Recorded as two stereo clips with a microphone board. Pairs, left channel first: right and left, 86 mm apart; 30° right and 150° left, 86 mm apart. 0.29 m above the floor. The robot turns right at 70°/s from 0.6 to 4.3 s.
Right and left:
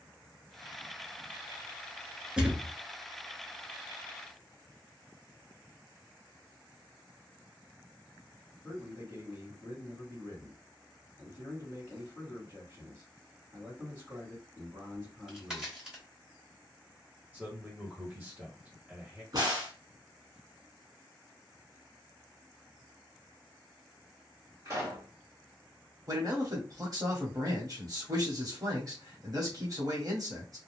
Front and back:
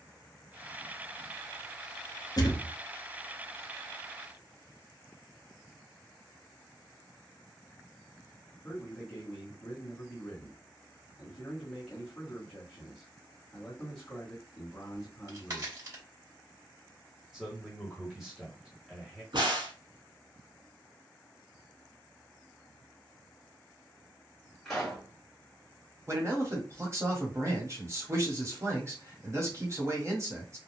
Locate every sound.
2.4 s a thud: 10° left, 1.2 m; by 2.7 s 35° left, 1.2 m
8.6 s a man speaking: 60° left, 1.5 m
14.9 s a crack: 170° left, 2 m
17.3 s a man speaking: 75° left, 1.3 m
19.3 s a crack: 125° left, 1.1 m
24.6 s a pop: 50° left, 1.7 m
26.1 s a man speaking: 110° left, 1.4 m